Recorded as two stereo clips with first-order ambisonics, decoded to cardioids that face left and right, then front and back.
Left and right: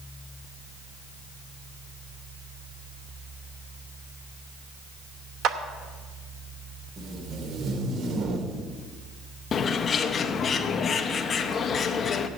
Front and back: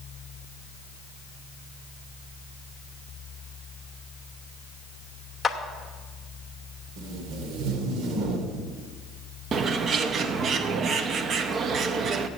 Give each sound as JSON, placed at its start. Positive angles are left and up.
{"t": 5.4, "sound": "a clap", "azimuth_deg": -75, "distance_m": 0.8}
{"t": 7.0, "sound": "tape being pulled", "azimuth_deg": -145, "distance_m": 1.2}
{"t": 9.5, "sound": "a bird", "azimuth_deg": 140, "distance_m": 0.6}